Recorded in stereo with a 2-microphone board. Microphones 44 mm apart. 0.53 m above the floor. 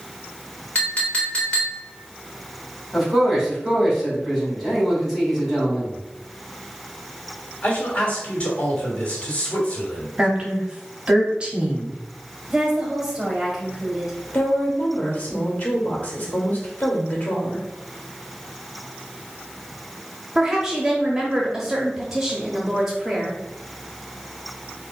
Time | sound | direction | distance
0.8 | a clink | 35° left (ahead or behind) | 1.4 m
2.9 | a man speaking | centre (ahead or behind) | 2.5 m
7.6 | a man speaking | 30° left (ahead or behind) | 2 m
10.2 | a woman speaking | 25° right (ahead or behind) | 1.0 m
12.5 | a woman speaking | 10° right (ahead or behind) | 1.2 m
14.3 | a woman speaking | 35° left (ahead or behind) | 1.7 m
20.4 | a woman speaking | 15° right (ahead or behind) | 0.9 m